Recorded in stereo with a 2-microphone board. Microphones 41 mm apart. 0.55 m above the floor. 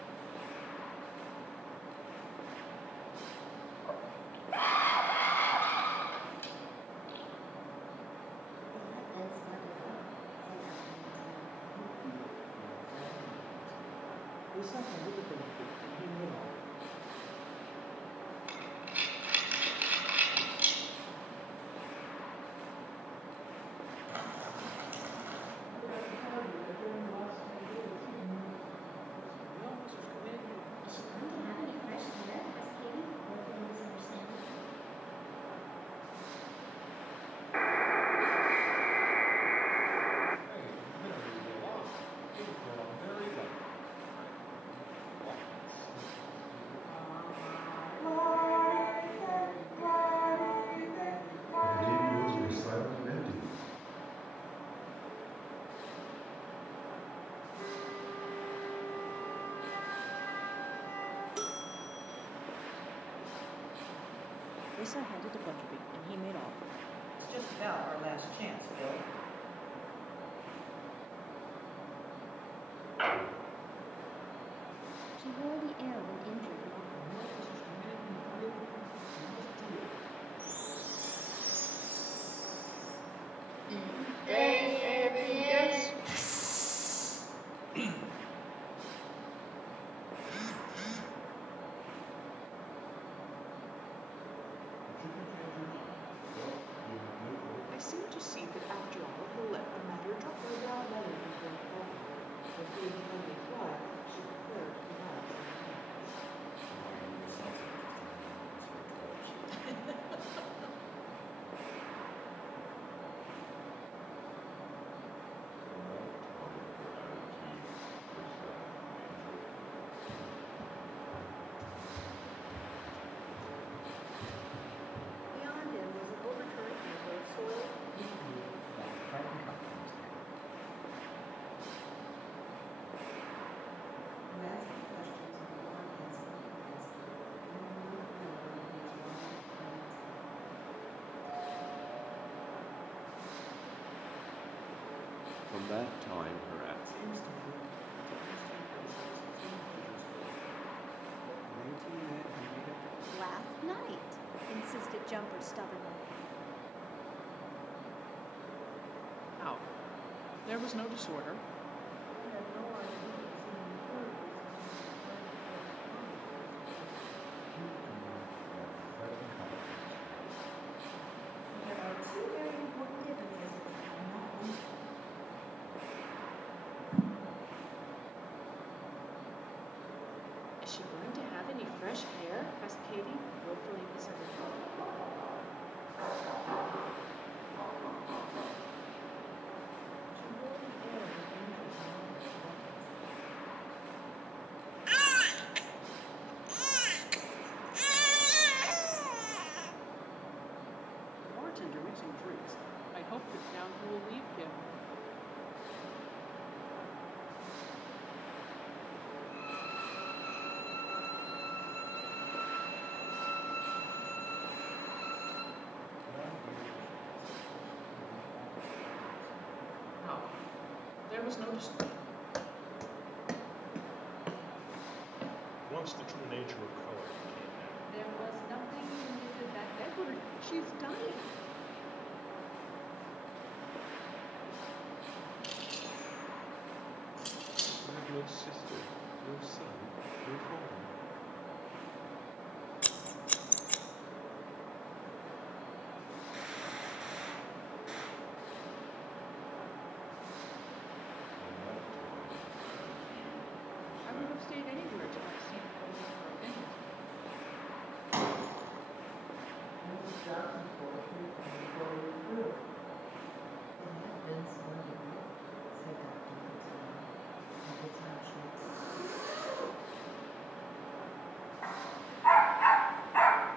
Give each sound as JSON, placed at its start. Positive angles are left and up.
{"t": 3.9, "sound": "a scream", "side_deg": 60, "distance_m": 2.5}
{"t": 8.7, "sound": "a woman speaking", "side_deg": -50, "distance_m": 3.5}
{"t": 11.7, "sound": "a man speaking", "side_deg": 75, "distance_m": 5.5}
{"t": 14.5, "sound": "a woman speaking", "side_deg": -30, "distance_m": 1.2}
{"t": 18.5, "sound": "breathing", "side_deg": -45, "distance_m": 3.0}
{"t": 24.1, "sound": "frying", "side_deg": -55, "distance_m": 3.0}
{"t": 25.6, "sound": "a woman speaking", "side_deg": -75, "distance_m": 3.0}
{"t": 29.4, "sound": "a man speaking", "side_deg": -40, "distance_m": 1.7}
{"t": 30.8, "sound": "a woman speaking", "side_deg": -40, "distance_m": 8.5}
{"t": 37.5, "sound": "a buzzer", "side_deg": 15, "distance_m": 0.5}
{"t": 40.5, "sound": "a man speaking", "side_deg": 40, "distance_m": 3.0}
{"t": 46.9, "sound": "singing", "side_deg": 65, "distance_m": 1.5}
{"t": 51.6, "sound": "a man speaking", "side_deg": -35, "distance_m": 9.5}
{"t": 57.5, "sound": "a flute", "side_deg": 80, "distance_m": 2.0}
{"t": 61.4, "sound": "a bell", "side_deg": -10, "distance_m": 0.7}
{"t": 64.8, "sound": "a woman speaking", "side_deg": -15, "distance_m": 0.7}
{"t": 67.1, "sound": "a man speaking", "side_deg": -45, "distance_m": 3.5}
{"t": 73.0, "sound": "a clunk", "side_deg": -5, "distance_m": 0.6}
{"t": 75.2, "sound": "a woman speaking", "side_deg": -20, "distance_m": 1.3}
{"t": 76.9, "sound": "a man speaking", "side_deg": 15, "distance_m": 5.0}
{"t": 80.4, "sound": "a chime", "side_deg": -55, "distance_m": 2.5}
{"t": 83.7, "sound": "singing", "side_deg": -30, "distance_m": 0.7}
{"t": 86.0, "sound": "a hiss", "side_deg": -10, "distance_m": 3.0}
{"t": 87.7, "sound": "throat clearing", "side_deg": 10, "distance_m": 1.9}
{"t": 90.2, "sound": "a phone buzzing", "side_deg": 15, "distance_m": 0.8}
{"t": 94.9, "sound": "a man speaking", "side_deg": 75, "distance_m": 4.5}
{"t": 97.7, "sound": "a woman speaking", "side_deg": -20, "distance_m": 1.6}
{"t": 100.4, "sound": "a woman speaking", "side_deg": 55, "distance_m": 1.9}
{"t": 106.7, "sound": "a man speaking", "side_deg": 55, "distance_m": 3.5}
{"t": 109.5, "sound": "a giggle", "side_deg": -5, "distance_m": 1.7}
{"t": 115.7, "sound": "a man speaking", "side_deg": 5, "distance_m": 3.0}
{"t": 120.1, "sound": "a cupboard door", "side_deg": -15, "distance_m": 2.0}
{"t": 125.3, "sound": "a woman speaking", "side_deg": -35, "distance_m": 1.9}
{"t": 127.9, "sound": "a man speaking", "side_deg": 40, "distance_m": 3.0}
{"t": 134.3, "sound": "a woman speaking", "side_deg": -65, "distance_m": 7.0}
{"t": 141.2, "sound": "a doorbell", "side_deg": -75, "distance_m": 6.0}
{"t": 145.5, "sound": "a man speaking", "side_deg": -20, "distance_m": 0.6}
{"t": 146.8, "sound": "a man speaking", "side_deg": -55, "distance_m": 1.8}
{"t": 151.5, "sound": "a man speaking", "side_deg": -10, "distance_m": 1.0}
{"t": 153.1, "sound": "a woman speaking", "side_deg": -5, "distance_m": 0.8}
{"t": 159.4, "sound": "a woman speaking", "side_deg": 15, "distance_m": 0.7}
{"t": 162.1, "sound": "a woman speaking", "side_deg": -60, "distance_m": 2.5}
{"t": 167.5, "sound": "a man speaking", "side_deg": -55, "distance_m": 3.0}
{"t": 171.5, "sound": "a woman speaking", "side_deg": -50, "distance_m": 4.5}
{"t": 176.9, "sound": "a thud", "side_deg": -75, "distance_m": 0.8}
{"t": 180.6, "sound": "a woman speaking", "side_deg": 10, "distance_m": 1.4}
{"t": 184.4, "sound": "knocking", "side_deg": -80, "distance_m": 6.5}
{"t": 190.2, "sound": "a woman speaking", "side_deg": -55, "distance_m": 1.8}
{"t": 194.9, "sound": "a baby crying", "side_deg": -25, "distance_m": 0.6}
{"t": 201.2, "sound": "a man speaking", "side_deg": 30, "distance_m": 1.2}
{"t": 202.9, "sound": "a woman speaking", "side_deg": 15, "distance_m": 0.9}
{"t": 209.3, "sound": "a violin", "side_deg": 75, "distance_m": 3.0}
{"t": 216.1, "sound": "a man speaking", "side_deg": -70, "distance_m": 2.5}
{"t": 220.0, "sound": "a woman speaking", "side_deg": -5, "distance_m": 3.0}
{"t": 221.8, "sound": "running footsteps", "side_deg": 30, "distance_m": 0.9}
{"t": 225.7, "sound": "a man speaking", "side_deg": -5, "distance_m": 1.7}
{"t": 227.9, "sound": "a woman speaking", "side_deg": 5, "distance_m": 4.0}
{"t": 229.8, "sound": "a woman speaking", "side_deg": 30, "distance_m": 1.0}
{"t": 235.4, "sound": "keys jangling", "side_deg": 10, "distance_m": 4.0}
{"t": 237.8, "sound": "a man speaking", "side_deg": -25, "distance_m": 1.1}
{"t": 242.8, "sound": "scissors", "side_deg": 40, "distance_m": 0.5}
{"t": 246.3, "sound": "a gunshot", "side_deg": -15, "distance_m": 3.0}
{"t": 251.4, "sound": "a man speaking", "side_deg": -15, "distance_m": 4.0}
{"t": 254.1, "sound": "a woman speaking", "side_deg": 30, "distance_m": 1.2}
{"t": 258.1, "sound": "breaking glass", "side_deg": -80, "distance_m": 2.0}
{"t": 259.8, "sound": "a woman speaking", "side_deg": -65, "distance_m": 3.5}
{"t": 263.8, "sound": "a woman speaking", "side_deg": 60, "distance_m": 4.5}
{"t": 268.6, "sound": "a zipper", "side_deg": -80, "distance_m": 5.0}
{"t": 271.6, "sound": "a dog barking", "side_deg": 55, "distance_m": 1.6}